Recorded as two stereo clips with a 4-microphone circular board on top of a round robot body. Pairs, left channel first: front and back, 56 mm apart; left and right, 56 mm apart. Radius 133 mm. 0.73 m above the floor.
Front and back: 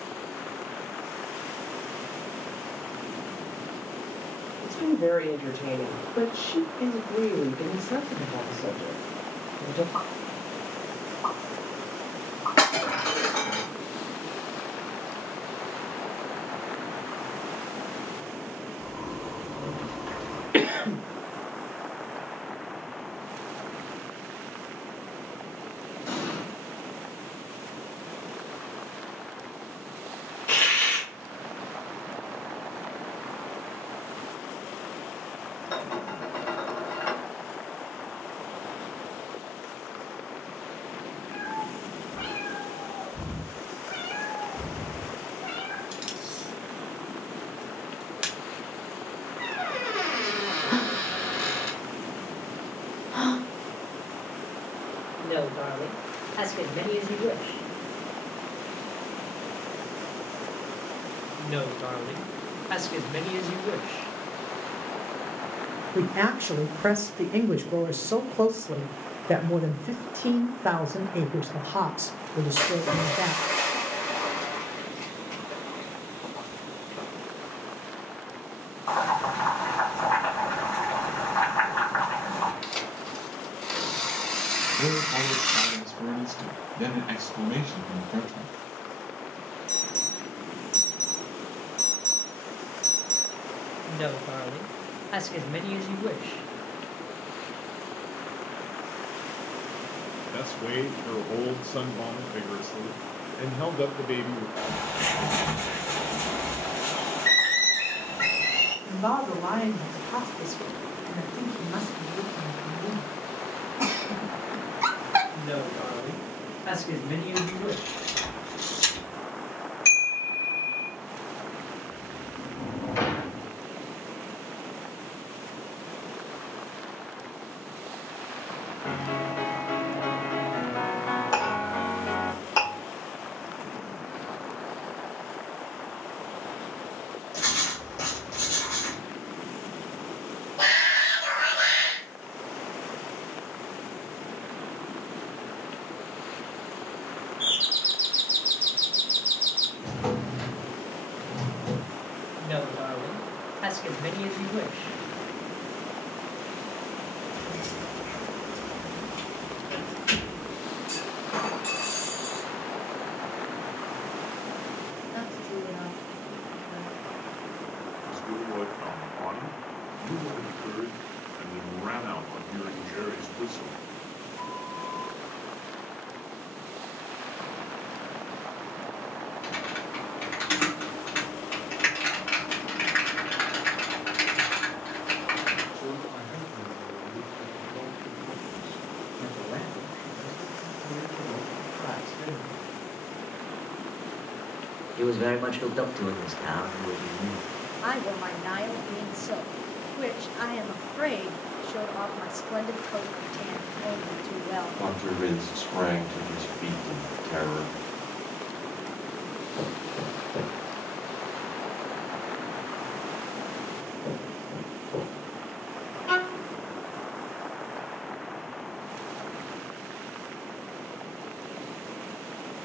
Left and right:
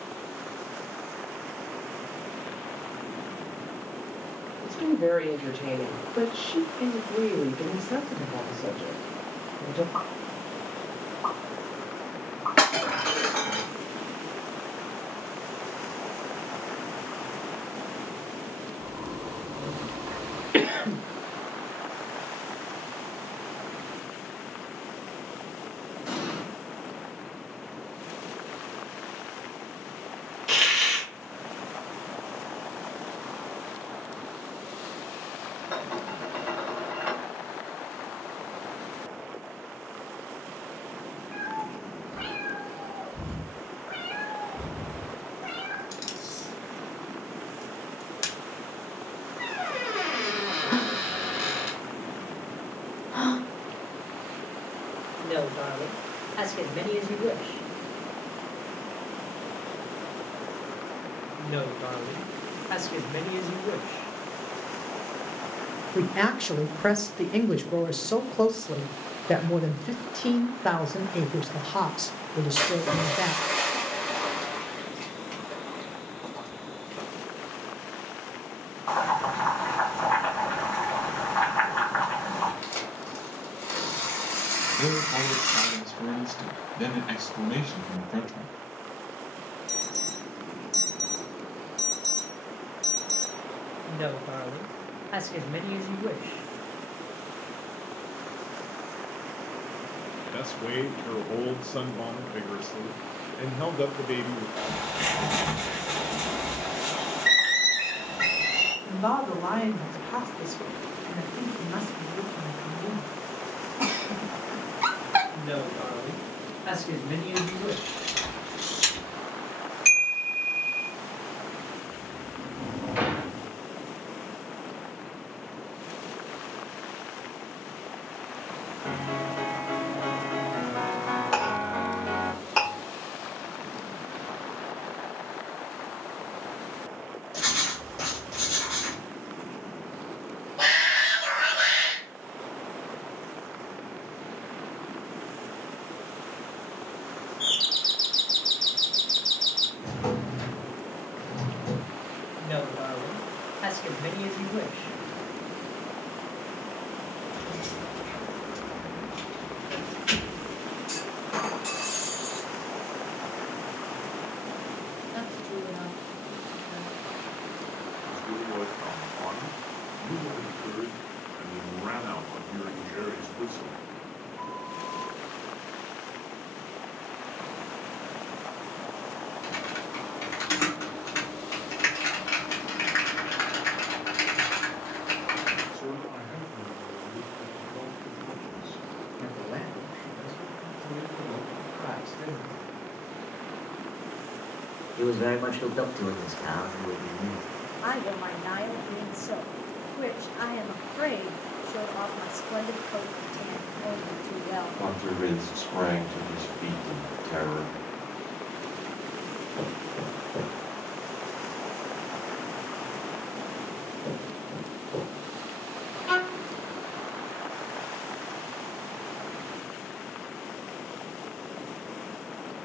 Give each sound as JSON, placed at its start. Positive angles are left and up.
{"t": 4.6, "sound": "a woman speaking", "azimuth_deg": 5, "distance_m": 3.0}
{"t": 9.9, "sound": "a pop", "azimuth_deg": 15, "distance_m": 1.4}
{"t": 12.6, "sound": "breaking glass", "azimuth_deg": 10, "distance_m": 1.5}
{"t": 18.8, "sound": "a zipper", "azimuth_deg": -90, "distance_m": 0.7}
{"t": 20.5, "sound": "a cough", "azimuth_deg": -140, "distance_m": 0.7}
{"t": 26.1, "sound": "an explosion", "azimuth_deg": -20, "distance_m": 2.0}
{"t": 30.5, "sound": "a hiss", "azimuth_deg": -5, "distance_m": 1.3}
{"t": 35.7, "sound": "dishes clattering", "azimuth_deg": -30, "distance_m": 1.2}
{"t": 41.3, "sound": "a cat meowing", "azimuth_deg": 10, "distance_m": 1.5}
{"t": 45.9, "sound": "tape being pulled", "azimuth_deg": 110, "distance_m": 0.5}
{"t": 49.4, "sound": "a squeak", "azimuth_deg": -15, "distance_m": 1.7}
{"t": 50.7, "sound": "a gasp", "azimuth_deg": 55, "distance_m": 0.7}
{"t": 55.2, "sound": "a woman speaking", "azimuth_deg": 5, "distance_m": 2.5}
{"t": 61.4, "sound": "a woman speaking", "azimuth_deg": 85, "distance_m": 0.8}
{"t": 66.0, "sound": "a woman speaking", "azimuth_deg": 165, "distance_m": 0.7}
{"t": 72.5, "sound": "a splash", "azimuth_deg": 5, "distance_m": 1.7}
{"t": 78.9, "sound": "boiling", "azimuth_deg": 25, "distance_m": 1.8}
{"t": 82.6, "sound": "tearing paper", "azimuth_deg": 65, "distance_m": 1.4}
{"t": 84.8, "sound": "a man speaking", "azimuth_deg": 165, "distance_m": 0.8}
{"t": 89.7, "sound": "an alarm", "azimuth_deg": 0, "distance_m": 1.3}
{"t": 93.9, "sound": "a woman speaking", "azimuth_deg": -75, "distance_m": 0.6}
{"t": 100.3, "sound": "a man speaking", "azimuth_deg": 35, "distance_m": 0.5}
{"t": 104.6, "sound": "a bird", "azimuth_deg": -10, "distance_m": 1.7}
{"t": 108.8, "sound": "a woman speaking", "azimuth_deg": 25, "distance_m": 1.6}
{"t": 113.8, "sound": "a giggle", "azimuth_deg": -140, "distance_m": 0.6}
{"t": 115.3, "sound": "a woman speaking", "azimuth_deg": 0, "distance_m": 1.8}
{"t": 117.3, "sound": "a camera shutter", "azimuth_deg": 0, "distance_m": 1.5}
{"t": 119.8, "sound": "a chime", "azimuth_deg": -5, "distance_m": 2.5}
{"t": 121.9, "sound": "a sliding door", "azimuth_deg": -30, "distance_m": 0.8}
{"t": 128.8, "sound": "a piano", "azimuth_deg": -45, "distance_m": 1.1}
{"t": 131.3, "sound": "a clink", "azimuth_deg": 10, "distance_m": 1.4}
{"t": 137.3, "sound": "writing", "azimuth_deg": -5, "distance_m": 2.0}
{"t": 140.6, "sound": "a shout", "azimuth_deg": -5, "distance_m": 2.0}
{"t": 147.4, "sound": "a doorbell", "azimuth_deg": 160, "distance_m": 1.0}
{"t": 149.8, "sound": "a drawer", "azimuth_deg": 90, "distance_m": 0.9}
{"t": 152.4, "sound": "a woman speaking", "azimuth_deg": 125, "distance_m": 1.3}
{"t": 157.3, "sound": "keys jangling", "azimuth_deg": -10, "distance_m": 2.5}
{"t": 160.9, "sound": "a clunk", "azimuth_deg": 5, "distance_m": 1.5}
{"t": 165.1, "sound": "a woman speaking", "azimuth_deg": -10, "distance_m": 2.5}
{"t": 168.1, "sound": "a man speaking", "azimuth_deg": -115, "distance_m": 1.0}
{"t": 174.4, "sound": "a flute", "azimuth_deg": 40, "distance_m": 1.0}
{"t": 179.4, "sound": "typing on a keyboard", "azimuth_deg": 55, "distance_m": 0.6}
{"t": 185.7, "sound": "a man speaking", "azimuth_deg": -10, "distance_m": 2.0}
{"t": 189.2, "sound": "a man speaking", "azimuth_deg": -15, "distance_m": 1.0}
{"t": 195.0, "sound": "a man speaking", "azimuth_deg": 105, "distance_m": 1.0}
{"t": 197.8, "sound": "a woman speaking", "azimuth_deg": 80, "distance_m": 0.7}
{"t": 204.8, "sound": "a man speaking", "azimuth_deg": 45, "distance_m": 0.9}
{"t": 209.6, "sound": "knocking", "azimuth_deg": 15, "distance_m": 3.0}
{"t": 216.1, "sound": "a violin", "azimuth_deg": -5, "distance_m": 1.1}